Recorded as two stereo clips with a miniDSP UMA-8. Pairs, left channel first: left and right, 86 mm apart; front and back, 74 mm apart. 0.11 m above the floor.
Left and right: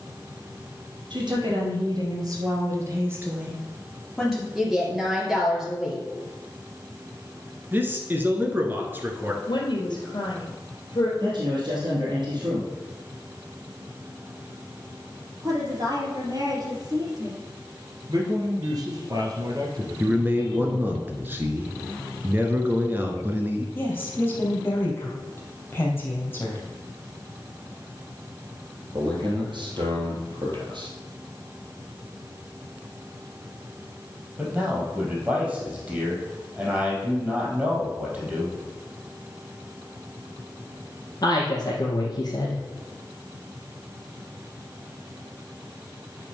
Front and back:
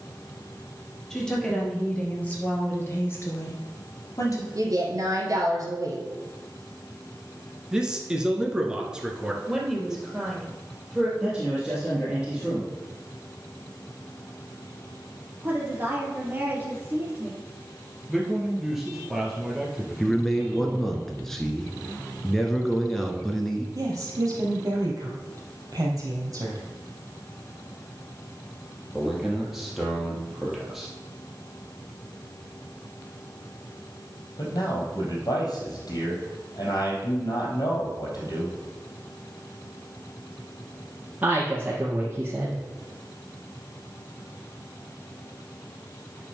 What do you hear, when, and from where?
1.1 s a woman speaking: 80° right, 3 m; by 4.5 s 5° left, 2.5 m
4.5 s a woman speaking: 175° right, 2.5 m
7.7 s a man speaking: 120° right, 1.4 m
9.5 s a woman speaking: 100° left, 2.5 m
11.2 s a man speaking: 100° right, 3 m
15.4 s a woman speaking: 120° right, 3 m
18.1 s a man speaking: 95° right, 1.7 m
20.0 s a man speaking: 80° right, 1.2 m
23.8 s a woman speaking: 150° left, 3 m
28.9 s a man speaking: 95° right, 3 m
34.4 s a man speaking: 20° right, 3.5 m
41.2 s a woman speaking: 120° left, 2 m